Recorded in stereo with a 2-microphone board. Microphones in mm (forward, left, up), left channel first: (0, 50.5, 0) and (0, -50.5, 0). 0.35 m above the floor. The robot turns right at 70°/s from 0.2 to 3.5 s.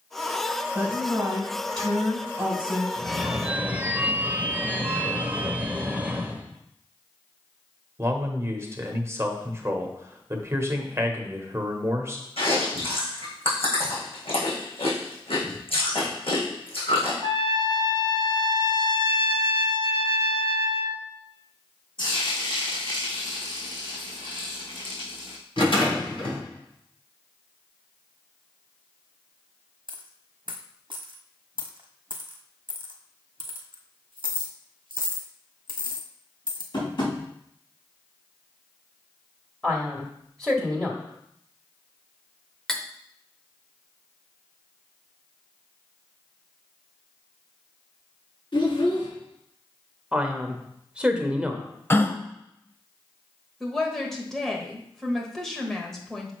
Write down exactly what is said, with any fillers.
Button right, turn, exit. Long unused to any self-control, the piercing agony of her remorse I am certainly not. I am certainly not. The weather today, from a fisherman's point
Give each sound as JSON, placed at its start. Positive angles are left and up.
{"t": 0.8, "sound": "a woman speaking", "azimuth_deg": -145, "distance_m": 2.0}
{"t": 3.0, "sound": "a phone ringing", "azimuth_deg": 170, "distance_m": 0.6}
{"t": 8.0, "sound": "a man speaking", "side_deg": -30, "distance_m": 1.0}
{"t": 12.4, "sound": "chewing", "side_deg": 75, "distance_m": 3.5}
{"t": 17.2, "sound": "a trumpet", "side_deg": 60, "distance_m": 0.6}
{"t": 22.0, "sound": "frying", "side_deg": 55, "distance_m": 3.5}
{"t": 25.6, "sound": "a rattle", "side_deg": 65, "distance_m": 3.0}
{"t": 29.9, "sound": "a dropped coin", "side_deg": -60, "distance_m": 1.3}
{"t": 36.7, "sound": "tapping", "side_deg": 50, "distance_m": 3.0}
{"t": 39.6, "sound": "a man speaking", "side_deg": 5, "distance_m": 1.4}
{"t": 42.7, "sound": "cutlery clinking", "side_deg": 5, "distance_m": 0.6}
{"t": 48.5, "sound": "a child speaking", "side_deg": 60, "distance_m": 4.0}
{"t": 50.1, "sound": "a man speaking", "side_deg": -10, "distance_m": 0.8}
{"t": 51.9, "sound": "a gasp", "side_deg": 25, "distance_m": 0.6}
{"t": 53.6, "sound": "a woman speaking", "side_deg": 5, "distance_m": 1.3}